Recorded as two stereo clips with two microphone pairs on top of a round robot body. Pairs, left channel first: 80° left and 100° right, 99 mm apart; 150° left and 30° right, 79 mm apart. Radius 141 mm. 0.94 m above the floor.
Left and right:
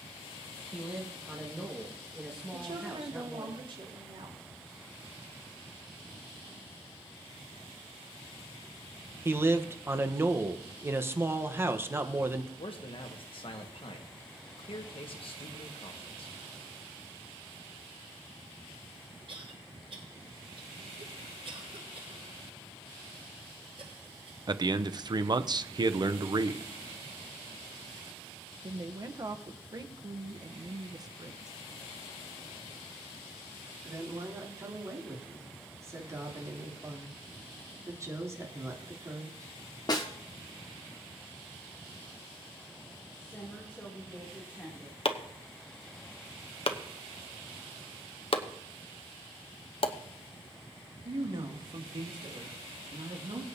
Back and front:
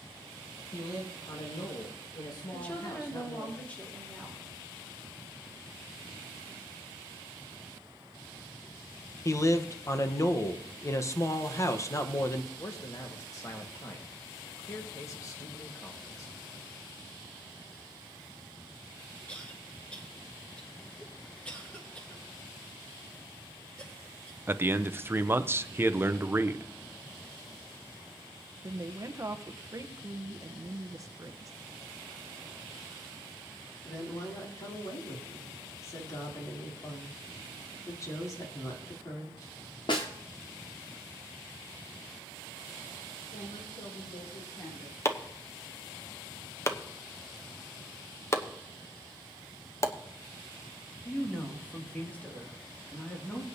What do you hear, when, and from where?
0.7 s a man speaking: 175° left, 1.7 m
2.5 s a woman speaking: 140° right, 3 m
9.2 s a man speaking: 170° right, 1.1 m
12.6 s a man speaking: 105° left, 1.6 m
19.3 s a cough: 135° right, 7.5 m
24.5 s a man speaking: 80° right, 0.8 m
28.6 s a woman speaking: 60° right, 1.0 m
33.9 s a woman speaking: 165° right, 3 m
39.9 s a snare drum: 125° left, 0.6 m
43.2 s a woman speaking: 150° left, 3 m
45.0 s chopping: 100° left, 1.0 m
51.0 s a man speaking: 140° right, 2.5 m